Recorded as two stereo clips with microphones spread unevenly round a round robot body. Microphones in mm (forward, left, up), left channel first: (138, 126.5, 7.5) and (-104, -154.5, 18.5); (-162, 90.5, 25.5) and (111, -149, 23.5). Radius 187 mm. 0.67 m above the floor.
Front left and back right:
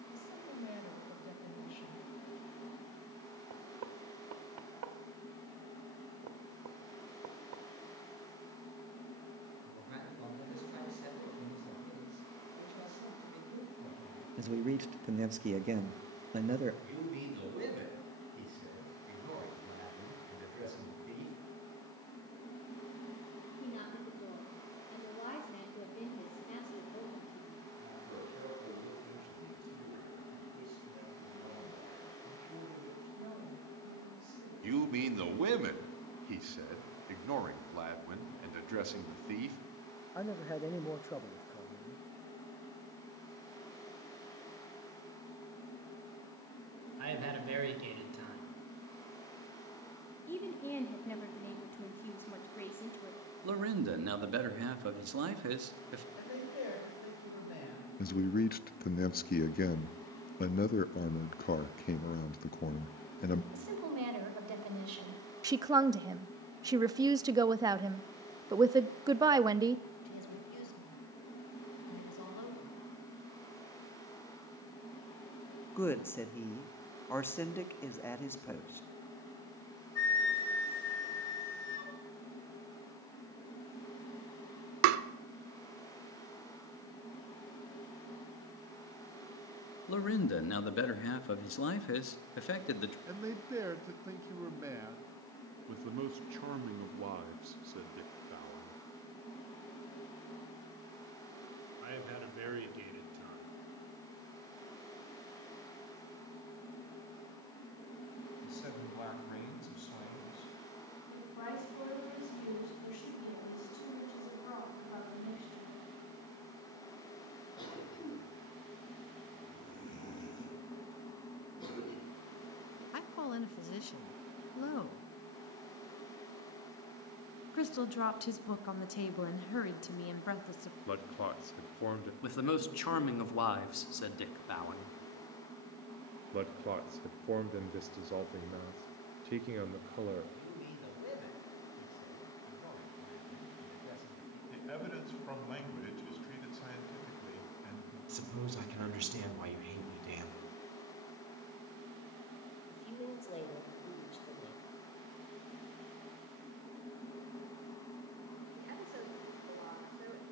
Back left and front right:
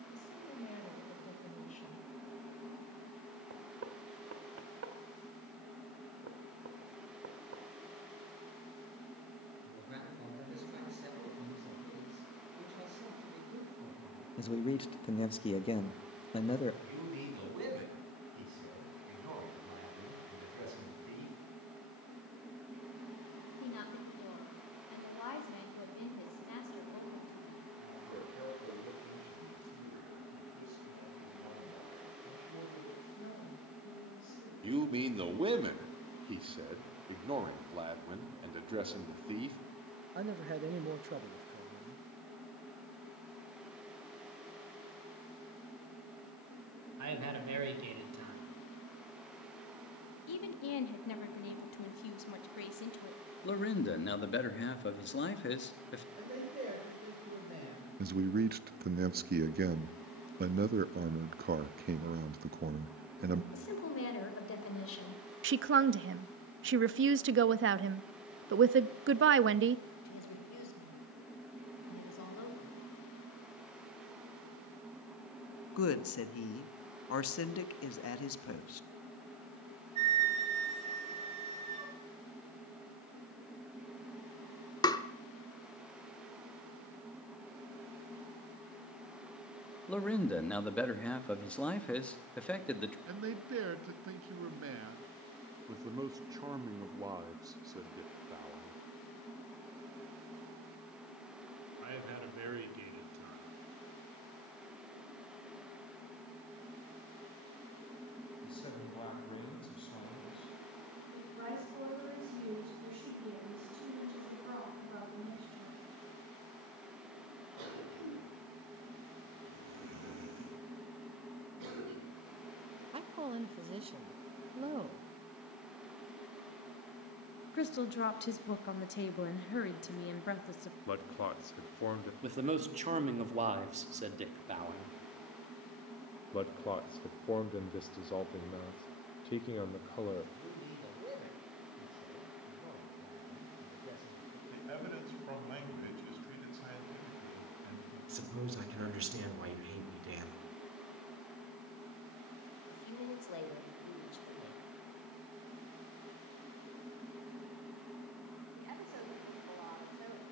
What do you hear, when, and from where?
0.1 s a woman speaking: 65° left, 3.5 m
3.5 s knocking: 95° right, 2.0 m
9.7 s a man speaking: 105° right, 9 m
14.4 s a man speaking: 170° right, 0.9 m
16.8 s a man speaking: 70° right, 7.5 m
23.6 s a woman speaking: 115° left, 1.8 m
27.8 s a man speaking: 65° right, 6 m
33.1 s a woman speaking: 165° right, 3.5 m
34.6 s a man speaking: 115° right, 1.6 m
40.1 s a man speaking: 25° right, 0.5 m
47.0 s a man speaking: 85° right, 3.5 m
50.3 s a woman speaking: 130° left, 1.1 m
53.4 s a man speaking: 170° right, 1.5 m
56.1 s a man speaking: 30° left, 3.5 m
58.0 s a man speaking: 5° left, 0.6 m
63.5 s a woman speaking: 170° right, 3.5 m
65.4 s a woman speaking: 55° right, 0.5 m
70.0 s a woman speaking: 90° left, 3 m
75.8 s a woman speaking: 125° left, 1.0 m
80.0 s a flute: 35° left, 8.5 m
84.8 s tapping: 140° right, 0.9 m
89.9 s a man speaking: 55° left, 1.0 m
93.1 s a man speaking: 50° right, 1.0 m
95.7 s a man speaking: 115° right, 0.6 m
101.8 s a man speaking: 85° right, 2.5 m
108.4 s a man speaking: 60° left, 4.5 m
111.1 s a woman speaking: 25° left, 6.5 m
117.6 s a cough: 30° right, 8.5 m
122.9 s a woman speaking: 25° left, 0.6 m
127.5 s a woman speaking: 85° left, 0.9 m
130.9 s a man speaking: 95° left, 0.8 m
132.2 s a man speaking: 25° left, 1.3 m
136.3 s a man speaking: 160° right, 0.6 m
140.3 s a man speaking: 35° left, 3 m
144.5 s a man speaking: 40° right, 4.5 m
148.1 s a man speaking: 95° right, 2.5 m
152.7 s a woman speaking: 125° left, 3 m
158.6 s a woman speaking: 70° right, 1.9 m